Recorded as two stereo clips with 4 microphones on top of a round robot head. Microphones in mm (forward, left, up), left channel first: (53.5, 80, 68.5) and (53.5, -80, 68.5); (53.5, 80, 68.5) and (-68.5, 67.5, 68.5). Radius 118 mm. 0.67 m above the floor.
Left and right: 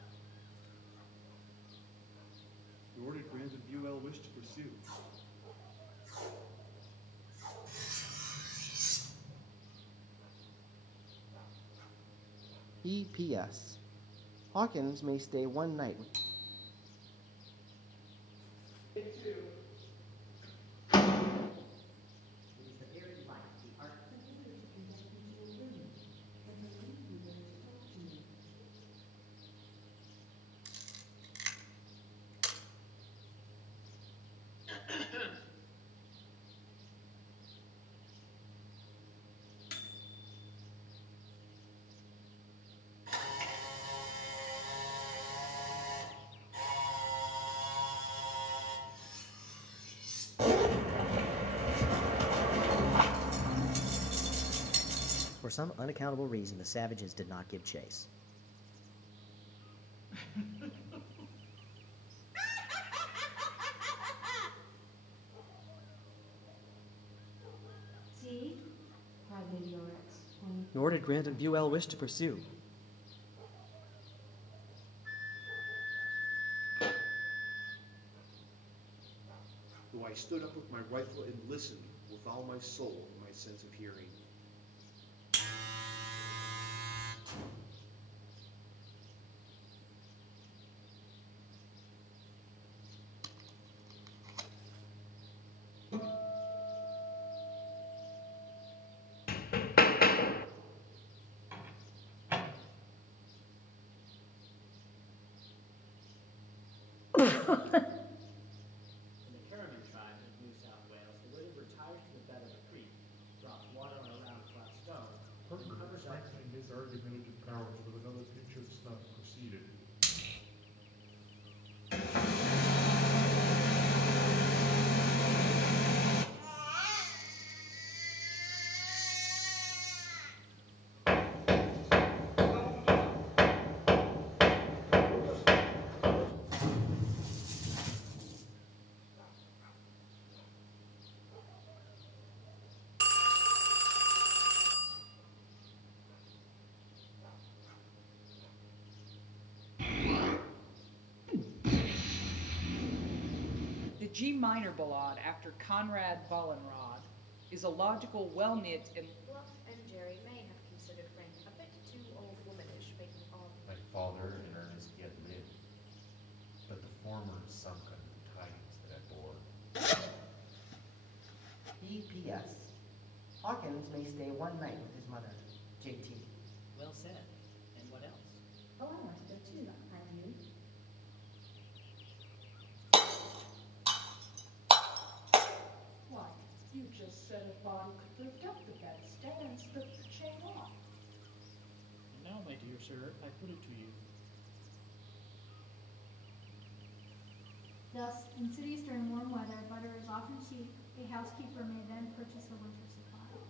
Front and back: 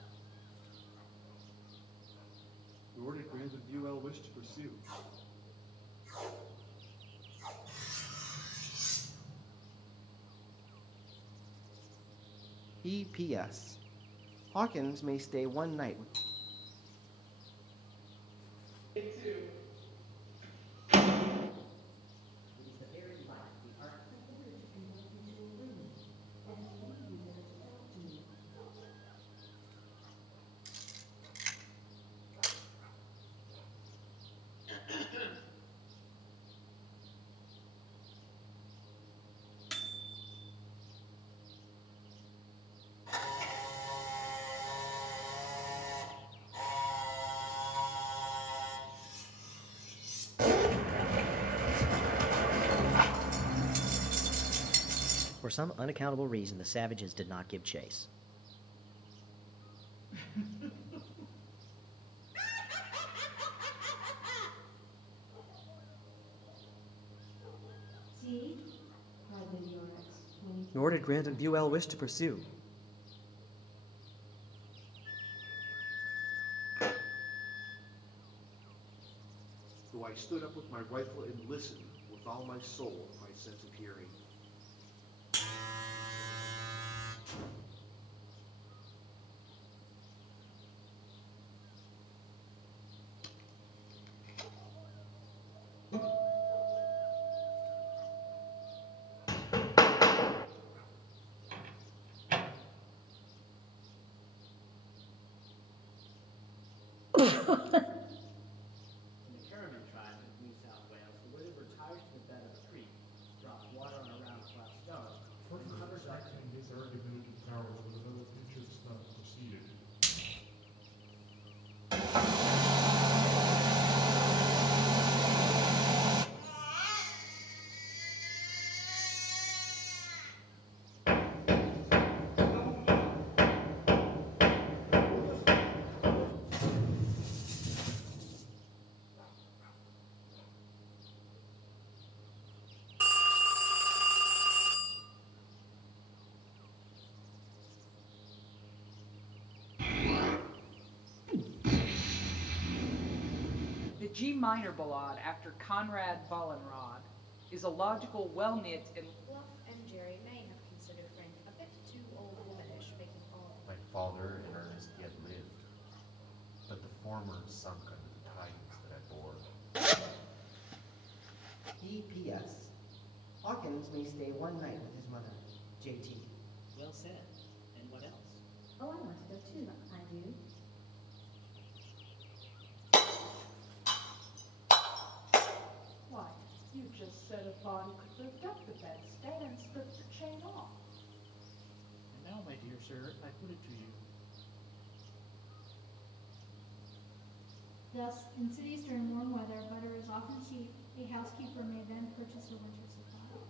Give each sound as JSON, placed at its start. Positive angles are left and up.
{"t": 3.0, "sound": "a man speaking", "azimuth_deg": -125, "distance_m": 1.9}
{"t": 4.8, "sound": "tape being pulled", "azimuth_deg": -95, "distance_m": 5.5}
{"t": 7.7, "sound": "cutlery clinking", "azimuth_deg": -65, "distance_m": 3.0}
{"t": 12.8, "sound": "a man speaking", "azimuth_deg": -85, "distance_m": 0.6}
{"t": 16.1, "sound": "a bicycle bell", "azimuth_deg": -50, "distance_m": 3.5}
{"t": 19.0, "sound": "a door slam", "azimuth_deg": 155, "distance_m": 1.3}
{"t": 22.6, "sound": "a man speaking", "azimuth_deg": -30, "distance_m": 7.0}
{"t": 24.1, "sound": "a woman speaking", "azimuth_deg": -60, "distance_m": 9.0}
{"t": 30.6, "sound": "a camera shutter", "azimuth_deg": -125, "distance_m": 1.2}
{"t": 34.7, "sound": "throat clearing", "azimuth_deg": 5, "distance_m": 4.0}
{"t": 39.7, "sound": "a microwave", "azimuth_deg": 95, "distance_m": 1.6}
{"t": 43.1, "sound": "a camera shutter", "azimuth_deg": -60, "distance_m": 10.0}
{"t": 48.9, "sound": "cutlery clinking", "azimuth_deg": 5, "distance_m": 8.5}
{"t": 50.4, "sound": "a zipper", "azimuth_deg": -150, "distance_m": 1.2}
{"t": 55.4, "sound": "a man speaking", "azimuth_deg": 120, "distance_m": 0.5}
{"t": 60.1, "sound": "a giggle", "azimuth_deg": 5, "distance_m": 3.5}
{"t": 62.3, "sound": "laughter", "azimuth_deg": 0, "distance_m": 6.5}
{"t": 68.1, "sound": "a woman speaking", "azimuth_deg": 0, "distance_m": 4.5}
{"t": 70.7, "sound": "a man speaking", "azimuth_deg": 45, "distance_m": 0.8}
{"t": 75.0, "sound": "a flute", "azimuth_deg": -5, "distance_m": 3.5}
{"t": 76.8, "sound": "a pop", "azimuth_deg": 60, "distance_m": 1.0}
{"t": 79.9, "sound": "a man speaking", "azimuth_deg": -70, "distance_m": 1.7}
{"t": 85.3, "sound": "a buzzer", "azimuth_deg": -105, "distance_m": 1.2}
{"t": 87.2, "sound": "a gunshot", "azimuth_deg": -30, "distance_m": 6.0}
{"t": 93.2, "sound": "tape being pulled", "azimuth_deg": -25, "distance_m": 0.8}
{"t": 95.9, "sound": "a guitar", "azimuth_deg": -45, "distance_m": 7.0}
{"t": 99.3, "sound": "hammering", "azimuth_deg": 70, "distance_m": 0.6}
{"t": 101.5, "sound": "a microwave", "azimuth_deg": -170, "distance_m": 1.6}
{"t": 107.1, "sound": "a giggle", "azimuth_deg": 165, "distance_m": 0.9}
{"t": 109.3, "sound": "a man speaking", "azimuth_deg": -45, "distance_m": 3.5}
{"t": 115.5, "sound": "a man speaking", "azimuth_deg": -15, "distance_m": 4.0}
{"t": 120.0, "sound": "frying", "azimuth_deg": -130, "distance_m": 1.0}
{"t": 121.9, "sound": "a hair dryer", "azimuth_deg": 135, "distance_m": 1.0}
{"t": 126.3, "sound": "a baby crying", "azimuth_deg": -25, "distance_m": 4.0}
{"t": 131.1, "sound": "hammering", "azimuth_deg": 0, "distance_m": 2.0}
{"t": 136.5, "sound": "an explosion", "azimuth_deg": -25, "distance_m": 5.0}
{"t": 143.0, "sound": "a phone ringing", "azimuth_deg": -95, "distance_m": 1.2}
{"t": 149.8, "sound": "an explosion", "azimuth_deg": -145, "distance_m": 1.3}
{"t": 154.0, "sound": "a woman speaking", "azimuth_deg": -75, "distance_m": 1.2}
{"t": 159.2, "sound": "a woman speaking", "azimuth_deg": 25, "distance_m": 3.0}
{"t": 163.7, "sound": "a man speaking", "azimuth_deg": 45, "distance_m": 3.5}
{"t": 169.8, "sound": "a zipper", "azimuth_deg": 105, "distance_m": 2.0}
{"t": 171.8, "sound": "a man speaking", "azimuth_deg": -15, "distance_m": 4.0}
{"t": 176.7, "sound": "a man speaking", "azimuth_deg": 30, "distance_m": 3.5}
{"t": 178.8, "sound": "a woman speaking", "azimuth_deg": -60, "distance_m": 3.5}
{"t": 182.9, "sound": "hammering", "azimuth_deg": -40, "distance_m": 1.7}
{"t": 186.1, "sound": "a woman speaking", "azimuth_deg": -65, "distance_m": 5.0}
{"t": 192.1, "sound": "a man speaking", "azimuth_deg": -45, "distance_m": 1.7}
{"t": 197.9, "sound": "a woman speaking", "azimuth_deg": 10, "distance_m": 7.0}